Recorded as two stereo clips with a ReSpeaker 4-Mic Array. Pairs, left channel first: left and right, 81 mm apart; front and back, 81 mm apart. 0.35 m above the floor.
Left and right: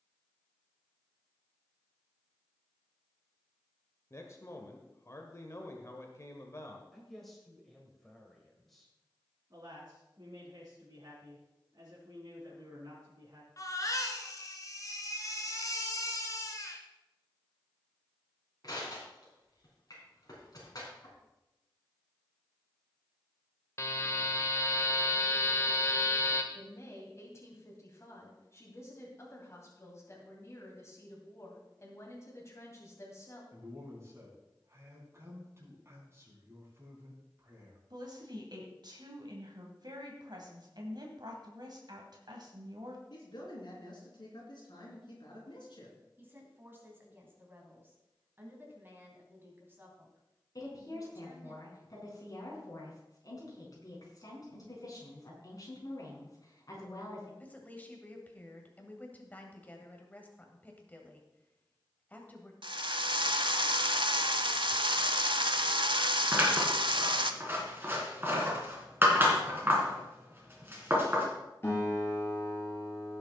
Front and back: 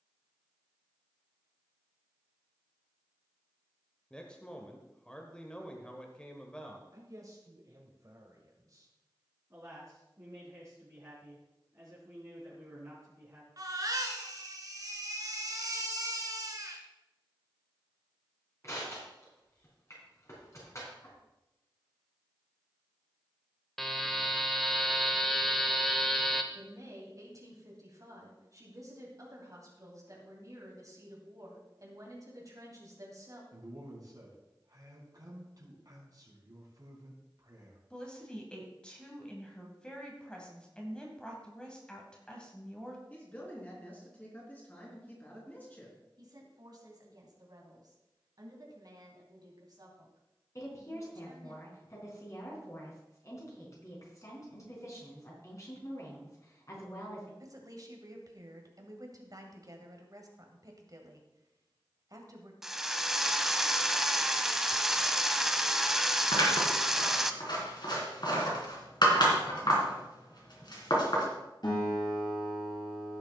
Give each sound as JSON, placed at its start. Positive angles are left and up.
{"t": 4.1, "sound": "a man speaking", "azimuth_deg": 70, "distance_m": 1.4}
{"t": 6.9, "sound": "a man speaking", "azimuth_deg": 175, "distance_m": 2.0}
{"t": 9.5, "sound": "a man speaking", "azimuth_deg": -130, "distance_m": 4.0}
{"t": 13.6, "sound": "a baby crying", "azimuth_deg": 135, "distance_m": 1.7}
{"t": 18.6, "sound": "crushing", "azimuth_deg": 55, "distance_m": 4.0}
{"t": 23.8, "sound": "a buzzer", "azimuth_deg": 85, "distance_m": 1.0}
{"t": 26.5, "sound": "a woman speaking", "azimuth_deg": 140, "distance_m": 2.5}
{"t": 33.5, "sound": "a man speaking", "azimuth_deg": -145, "distance_m": 4.0}
{"t": 37.9, "sound": "a woman speaking", "azimuth_deg": -75, "distance_m": 2.5}
{"t": 43.1, "sound": "a man speaking", "azimuth_deg": 70, "distance_m": 4.5}
{"t": 46.2, "sound": "a woman speaking", "azimuth_deg": -150, "distance_m": 3.0}
{"t": 50.5, "sound": "a woman speaking", "azimuth_deg": 50, "distance_m": 4.0}
{"t": 57.4, "sound": "a woman speaking", "azimuth_deg": 155, "distance_m": 1.9}
{"t": 62.6, "sound": "a drill", "azimuth_deg": -95, "distance_m": 0.7}
{"t": 66.3, "sound": "scissors", "azimuth_deg": -25, "distance_m": 3.0}
{"t": 71.6, "sound": "a guitar", "azimuth_deg": 30, "distance_m": 6.5}